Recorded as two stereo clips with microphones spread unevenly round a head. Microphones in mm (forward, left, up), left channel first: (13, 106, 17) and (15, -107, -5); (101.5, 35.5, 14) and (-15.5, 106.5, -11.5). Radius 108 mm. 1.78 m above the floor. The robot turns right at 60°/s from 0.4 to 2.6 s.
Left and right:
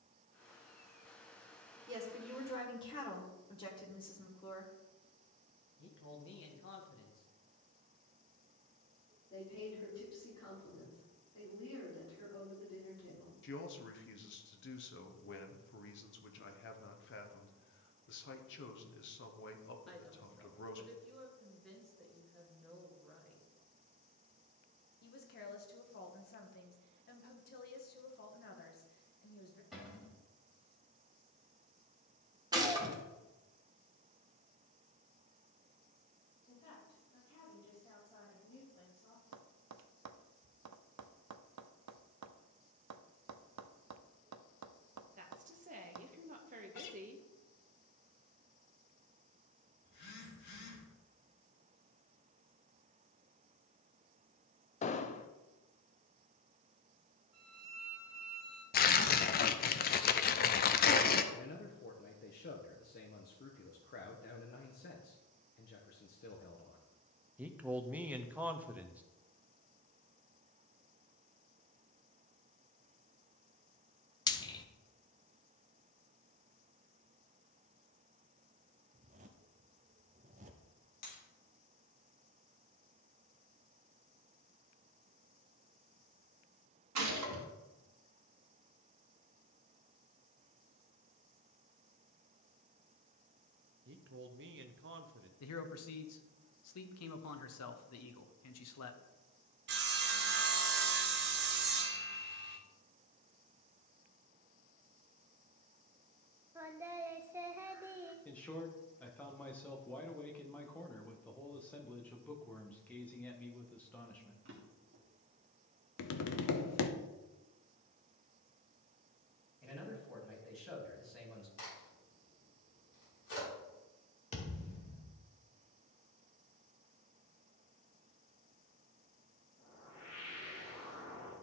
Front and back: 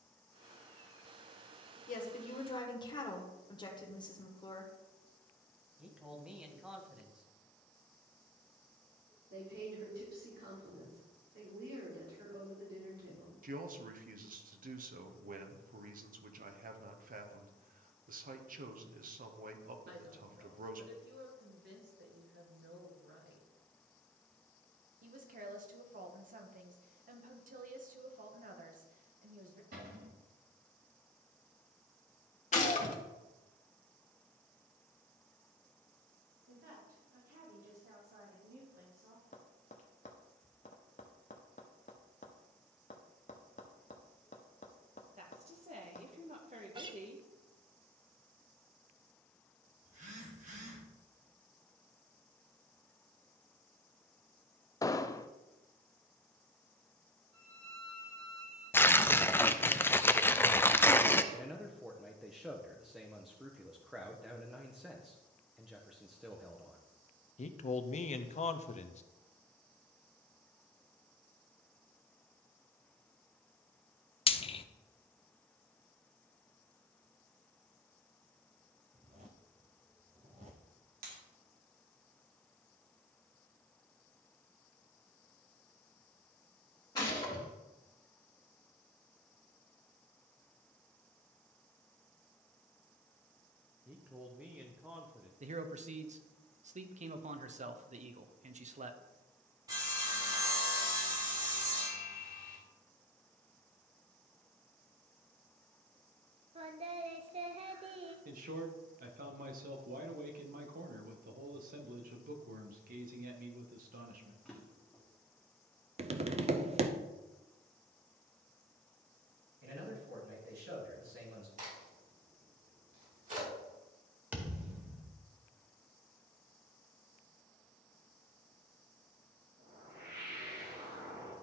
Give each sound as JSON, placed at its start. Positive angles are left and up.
{"t": 1.9, "sound": "a woman speaking", "azimuth_deg": -20, "distance_m": 1.6}
{"t": 5.8, "sound": "a man speaking", "azimuth_deg": 60, "distance_m": 1.7}
{"t": 9.3, "sound": "a woman speaking", "azimuth_deg": 160, "distance_m": 4.0}
{"t": 13.4, "sound": "a man speaking", "azimuth_deg": 125, "distance_m": 1.0}
{"t": 19.9, "sound": "a woman speaking", "azimuth_deg": 175, "distance_m": 1.8}
{"t": 25.0, "sound": "a woman speaking", "azimuth_deg": 130, "distance_m": 1.3}
{"t": 29.7, "sound": "a cupboard door", "azimuth_deg": 175, "distance_m": 2.5}
{"t": 32.5, "sound": "a gunshot", "azimuth_deg": -15, "distance_m": 1.4}
{"t": 36.5, "sound": "a woman speaking", "azimuth_deg": 155, "distance_m": 3.0}
{"t": 39.3, "sound": "tapping", "azimuth_deg": -80, "distance_m": 0.5}
{"t": 45.2, "sound": "a woman speaking", "azimuth_deg": -150, "distance_m": 1.1}
{"t": 46.7, "sound": "a guitar", "azimuth_deg": 90, "distance_m": 0.8}
{"t": 49.9, "sound": "a phone buzzing", "azimuth_deg": 125, "distance_m": 2.0}
{"t": 54.8, "sound": "an explosion", "azimuth_deg": 35, "distance_m": 0.6}
{"t": 57.3, "sound": "a violin", "azimuth_deg": 180, "distance_m": 2.5}
{"t": 58.7, "sound": "tearing paper", "azimuth_deg": 40, "distance_m": 0.6}
{"t": 61.3, "sound": "a man speaking", "azimuth_deg": 55, "distance_m": 0.9}
{"t": 67.4, "sound": "a man speaking", "azimuth_deg": -5, "distance_m": 0.7}
{"t": 74.3, "sound": "frying", "azimuth_deg": 20, "distance_m": 0.6}
{"t": 78.9, "sound": "a zipper", "azimuth_deg": -150, "distance_m": 0.7}
{"t": 81.0, "sound": "breaking glass", "azimuth_deg": 140, "distance_m": 3.0}
{"t": 87.0, "sound": "a gunshot", "azimuth_deg": -105, "distance_m": 1.9}
{"t": 93.8, "sound": "a man speaking", "azimuth_deg": -125, "distance_m": 0.7}
{"t": 95.4, "sound": "a man speaking", "azimuth_deg": 110, "distance_m": 0.9}
{"t": 99.7, "sound": "sawing", "azimuth_deg": -135, "distance_m": 0.9}
{"t": 106.5, "sound": "singing", "azimuth_deg": -170, "distance_m": 0.6}
{"t": 108.2, "sound": "a man speaking", "azimuth_deg": 170, "distance_m": 1.1}
{"t": 114.5, "sound": "a drawer", "azimuth_deg": -110, "distance_m": 1.6}
{"t": 116.0, "sound": "tapping", "azimuth_deg": 100, "distance_m": 0.7}
{"t": 119.6, "sound": "a man speaking", "azimuth_deg": 180, "distance_m": 3.0}
{"t": 121.6, "sound": "a crack", "azimuth_deg": 125, "distance_m": 4.0}
{"t": 124.3, "sound": "a thud", "azimuth_deg": 65, "distance_m": 1.8}
{"t": 129.6, "sound": "a whoosh", "azimuth_deg": 150, "distance_m": 3.5}